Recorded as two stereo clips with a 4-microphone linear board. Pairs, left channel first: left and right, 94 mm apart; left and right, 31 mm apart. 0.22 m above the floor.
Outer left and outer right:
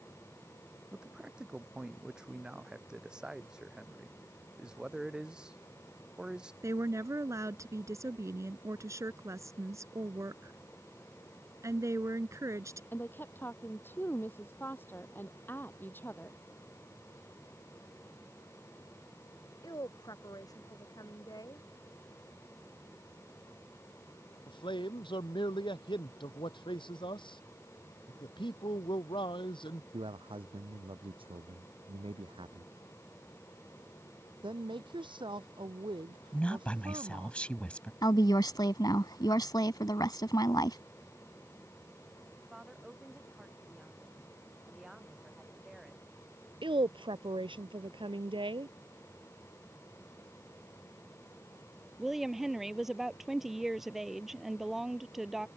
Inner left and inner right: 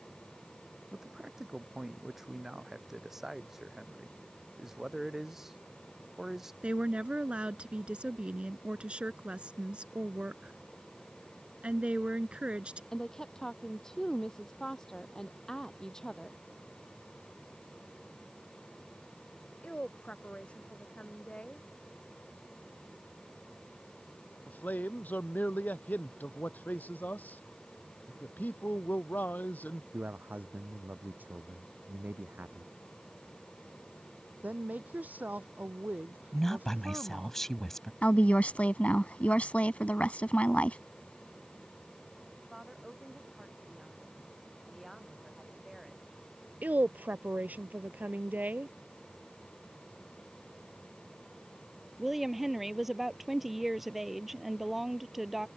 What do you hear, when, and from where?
0.9 s a man speaking: 10° right (ahead or behind)
6.6 s a woman speaking: 35° right (ahead or behind)
12.9 s a woman speaking: 20° left (ahead or behind)
19.6 s a woman speaking: 40° left (ahead or behind)
24.5 s a man speaking: 60° left (ahead or behind)
29.9 s a man speaking: 70° right (ahead or behind)
34.4 s a woman speaking: 60° right (ahead or behind)
36.3 s a woman speaking: 15° left (ahead or behind)
38.0 s a woman speaking: 45° left (ahead or behind)
42.4 s a woman speaking: 5° right (ahead or behind)
46.6 s a woman speaking: 65° right (ahead or behind)
52.0 s a woman speaking: 5° right (ahead or behind)